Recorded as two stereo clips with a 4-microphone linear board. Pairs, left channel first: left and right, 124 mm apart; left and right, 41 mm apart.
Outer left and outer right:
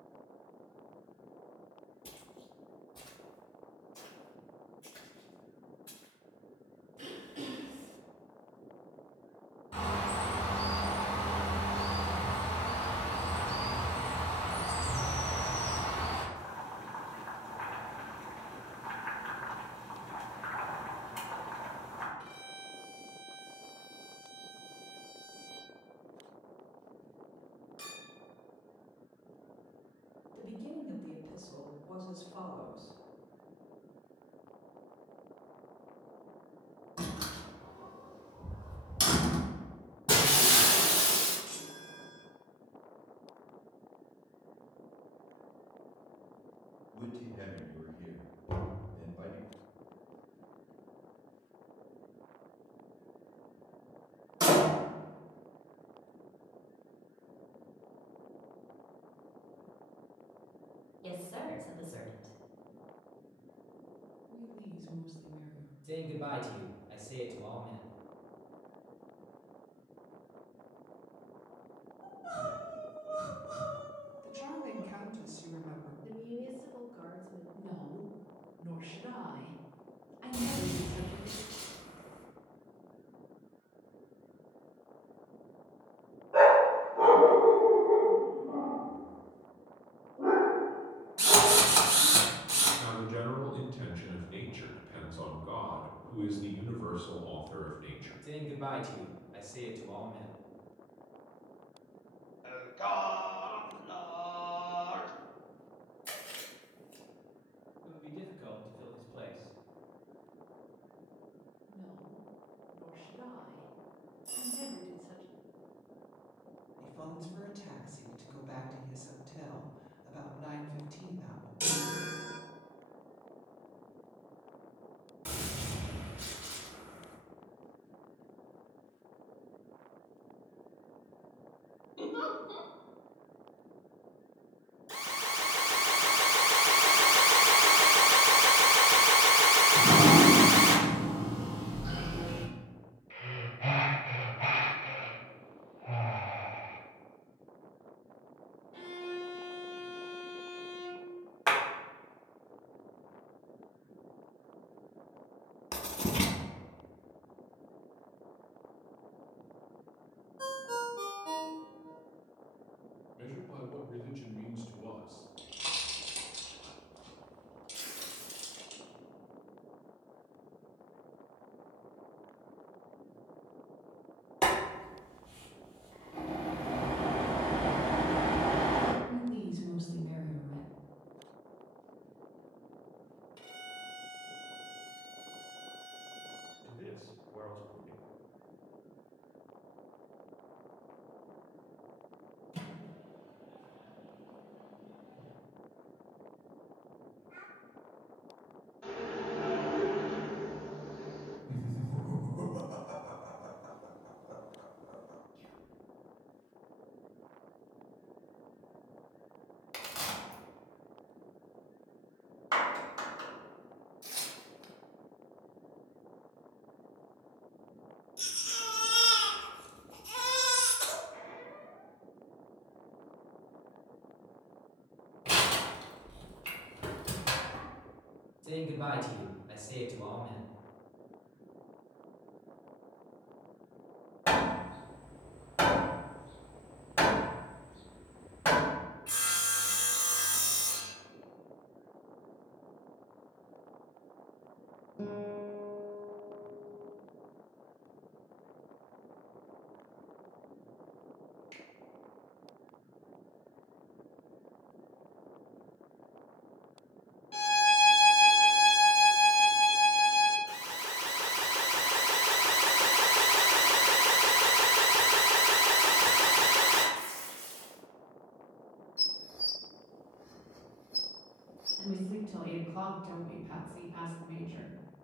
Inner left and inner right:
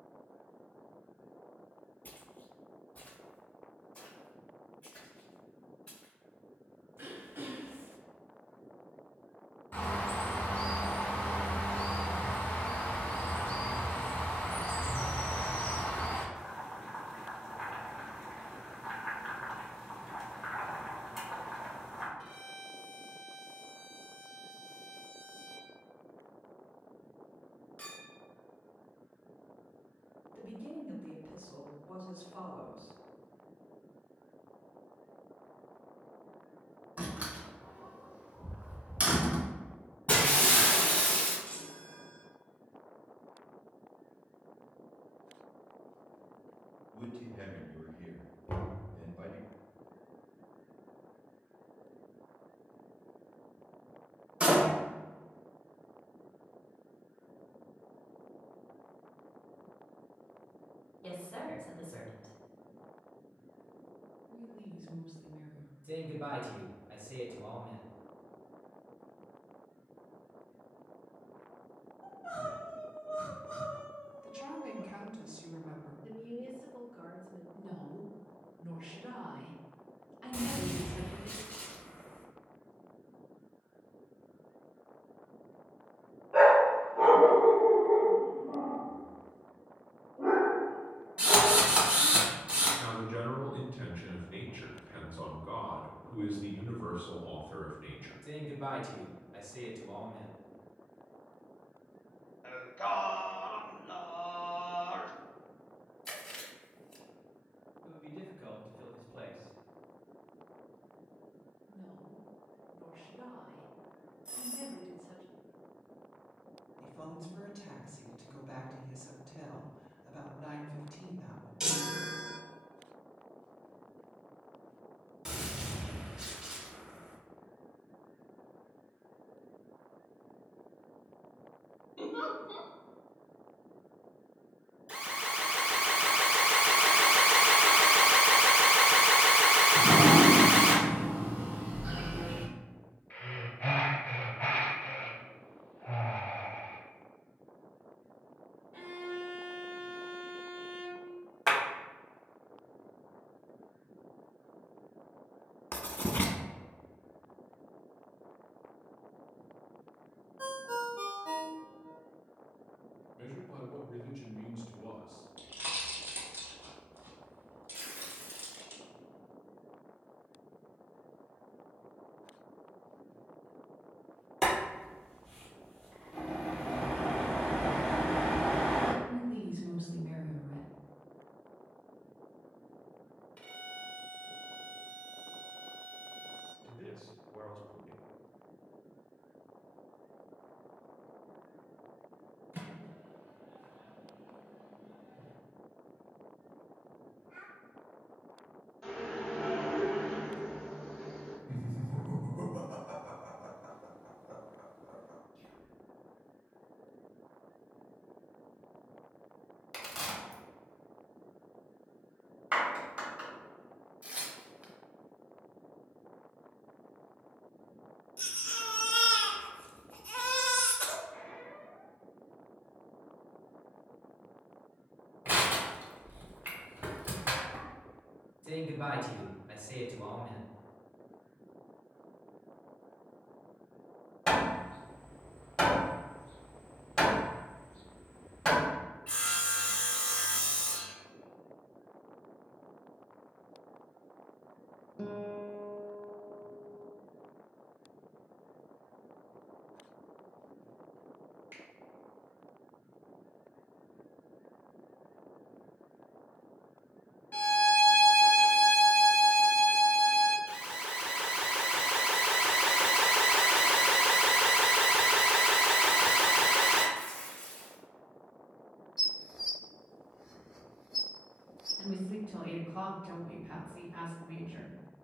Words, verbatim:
The beginning of the epistle was as follows. Would to heaven you were here, inviting. Yes, sir, said the servant. Really, he's mostly merry. Saying goodbye to you, I say it to all men. The charming countess, you remember. The municipal guardsman. No, nor should I. I never knew her with it. Who is the universal author of nature. Saying goodbye to you, I say it to all men. O God of Lord! It would be difficult to fill his place. No, nor should I. I never did such a... He phones for a taxi to go back to his hotel about nine fifteen that morning. Religion means to us. Really, he's mostly merry or red. To this, where else would we? Saying goodbye to you, I say it to all men. And we sleep till eight o'clock, don't we, Patsy? Asked Major.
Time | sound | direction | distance
2.0 | footsteps | 50° left (ahead or behind) | 0.6 m
7.0 | throat clearing | 75° right (ahead or behind) | 0.6 m
9.7 | a bird | 55° left (ahead or behind) | 1.2 m
16.4 | boiling | 5° right (ahead or behind) | 1.3 m
22.2 | a violin | 5° right (ahead or behind) | 1.6 m
27.8 | a clink | 40° left (ahead or behind) | 0.8 m
30.4 | a woman speaking | 45° right (ahead or behind) | 1.8 m
37.0 | a door slam | 40° right (ahead or behind) | 1.1 m
40.1 | breaking glass | 35° left (ahead or behind) | 1.7 m
41.5 | a chime | 45° left (ahead or behind) | 0.7 m
46.9 | a man speaking | 30° right (ahead or behind) | 1.6 m
48.5 | knocking | 50° left (ahead or behind) | 0.8 m
54.4 | a door slam | 35° right (ahead or behind) | 1.3 m
61.0 | a woman speaking | 40° left (ahead or behind) | 1.3 m
64.3 | a woman speaking | 30° right (ahead or behind) | 0.9 m
65.8 | a man speaking | 55° right (ahead or behind) | 1.7 m
72.0 | crying | 35° left (ahead or behind) | 1.0 m
74.2 | a woman speaking | 25° right (ahead or behind) | 0.8 m
76.0 | a woman speaking | 30° right (ahead or behind) | 1.4 m
77.5 | a woman speaking | 15° right (ahead or behind) | 1.1 m
80.3 | a gunshot | 45° left (ahead or behind) | 1.2 m
86.3 | a dog barking | 25° right (ahead or behind) | 1.8 m
91.2 | a drill | 30° right (ahead or behind) | 1.5 m
92.8 | a man speaking | 50° right (ahead or behind) | 1.7 m
98.2 | a man speaking | 5° right (ahead or behind) | 1.4 m
102.4 | singing | 45° left (ahead or behind) | 0.7 m
106.0 | chewing | 15° left (ahead or behind) | 1.4 m
107.8 | a man speaking | 40° right (ahead or behind) | 1.7 m
111.7 | a woman speaking | 10° right (ahead or behind) | 1.8 m
114.2 | a doorbell | 30° right (ahead or behind) | 1.4 m
116.8 | a woman speaking | 5° left (ahead or behind) | 1.7 m
121.6 | a chime | 15° right (ahead or behind) | 0.6 m
125.2 | a gunshot | 15° right (ahead or behind) | 1.0 m
132.0 | a giggle | 35° left (ahead or behind) | 0.7 m
134.9 | an alarm | 30° right (ahead or behind) | 1.1 m
139.8 | dripping | 45° right (ahead or behind) | 0.9 m
143.1 | breathing | 55° left (ahead or behind) | 0.9 m
148.7 | a violin | 55° right (ahead or behind) | 1.3 m
151.5 | a clap | 5° left (ahead or behind) | 0.9 m
155.7 | writing | 65° left (ahead or behind) | 0.6 m
160.4 | a ringtone | 40° right (ahead or behind) | 0.6 m
163.2 | a man speaking | centre (ahead or behind) | 1.3 m
165.4 | a pop | 75° right (ahead or behind) | 1.3 m
167.7 | tearing paper | 80° right | 1.2 m
174.4 | boiling | 5° left (ahead or behind) | 2.0 m
179.0 | a woman speaking | 50° right (ahead or behind) | 1.5 m
183.4 | a violin | 35° left (ahead or behind) | 0.6 m
186.6 | a man speaking | 20° left (ahead or behind) | 0.9 m
192.5 | a microwave | 65° right (ahead or behind) | 1.8 m
197.3 | a child speaking | 20° right (ahead or behind) | 1.9 m
198.8 | a whoosh | 10° left (ahead or behind) | 1.5 m
201.5 | laughter | 35° right (ahead or behind) | 1.8 m
205.3 | whispering | 5° left (ahead or behind) | 1.4 m
209.7 | a crack | centre (ahead or behind) | 1.2 m
212.5 | a clap | 35° right (ahead or behind) | 1.8 m
214.0 | tearing paper | 35° right (ahead or behind) | 0.9 m
218.2 | a baby crying | 50° left (ahead or behind) | 0.8 m
221.1 | a squeak | 35° left (ahead or behind) | 0.7 m
225.2 | crushing | 60° right (ahead or behind) | 1.7 m
228.4 | a man speaking | 40° right (ahead or behind) | 1.7 m
234.3 | hammering | 15° left (ahead or behind) | 1.7 m
239.1 | sawing | 35° left (ahead or behind) | 0.8 m
245.0 | a guitar | 20° left (ahead or behind) | 0.8 m
251.5 | a finger snap | 70° right (ahead or behind) | 1.5 m
257.3 | a violin | 50° left (ahead or behind) | 0.6 m
260.5 | an alarm | 25° right (ahead or behind) | 0.9 m
266.9 | tearing paper | 20° left (ahead or behind) | 1.5 m
269.0 | dishes clattering | 15° right (ahead or behind) | 0.7 m
271.8 | a woman speaking | 35° right (ahead or behind) | 1.9 m